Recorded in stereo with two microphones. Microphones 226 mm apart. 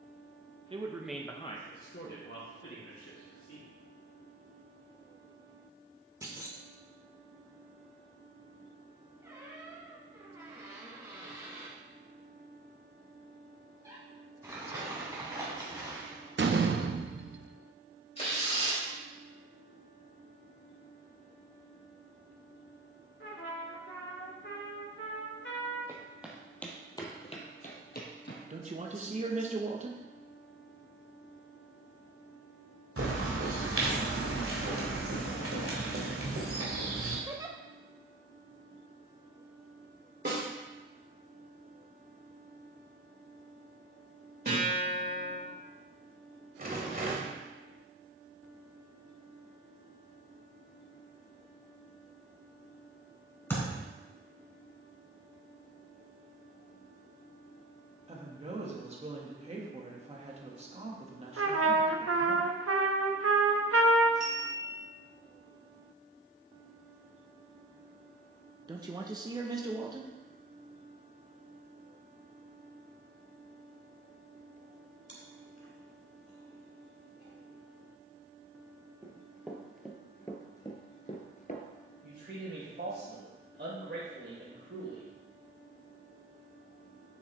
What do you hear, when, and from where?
0.7 s a man speaking: 25° right (ahead or behind), 1.0 m; by 3.7 s 75° left (ahead or behind), 2.5 m
6.2 s a clunk: 15° right (ahead or behind), 0.8 m
9.2 s a squeak: 15° right (ahead or behind), 2.0 m
14.4 s crumpling: 15° right (ahead or behind), 2 m
16.4 s a door slam: 55° right (ahead or behind), 0.6 m
18.2 s tearing paper: 25° left (ahead or behind), 3.5 m
23.2 s a trumpet: 55° left (ahead or behind), 1.6 m
25.9 s footsteps: 10° right (ahead or behind), 1.8 m; by 28.4 s 55° left (ahead or behind), 1.9 m
28.5 s a man speaking: 30° right (ahead or behind), 0.9 m
33.0 s a bird: 75° right (ahead or behind), 1.8 m
37.3 s a giggle: 15° right (ahead or behind), 0.6 m
40.2 s a snare drum: 50° right (ahead or behind), 2.5 m
44.5 s a guitar: 45° right (ahead or behind), 3.5 m
46.6 s a rattle: 40° right (ahead or behind), 1.5 m
53.5 s a thud: 10° left (ahead or behind), 3.5 m
58.1 s a woman speaking: 30° right (ahead or behind), 1.5 m
61.4 s a trumpet: 80° right, 0.7 m
64.2 s a clink: centre (ahead or behind), 3.5 m
68.7 s a man speaking: 15° right (ahead or behind), 0.7 m
75.1 s chewing: 85° left, 2.5 m
79.0 s running footsteps: 10° right (ahead or behind), 1.6 m; by 81.9 s 40° left (ahead or behind), 1.2 m
82.0 s a man speaking: 50° right (ahead or behind), 3.5 m